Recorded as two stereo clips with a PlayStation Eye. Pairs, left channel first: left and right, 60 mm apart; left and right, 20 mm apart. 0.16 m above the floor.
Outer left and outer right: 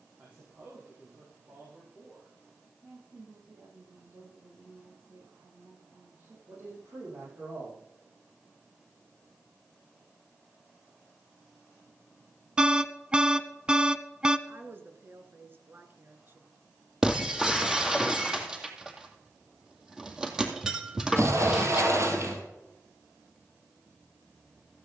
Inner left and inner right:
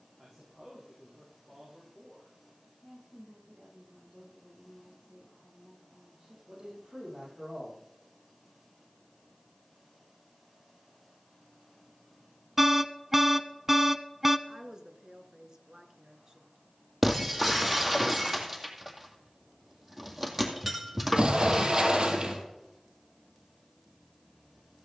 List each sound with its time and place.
0.2 s a man speaking: 30° right (ahead or behind), 6 m
2.8 s a woman speaking: 45° right (ahead or behind), 9 m
6.5 s a man speaking: 50° right (ahead or behind), 8.5 m
12.6 s an alarm: 15° right (ahead or behind), 0.8 m
14.5 s a woman speaking: 35° right (ahead or behind), 2.5 m
17.0 s breaking glass: 10° right (ahead or behind), 2 m
21.2 s a sliding door: 55° right (ahead or behind), 3 m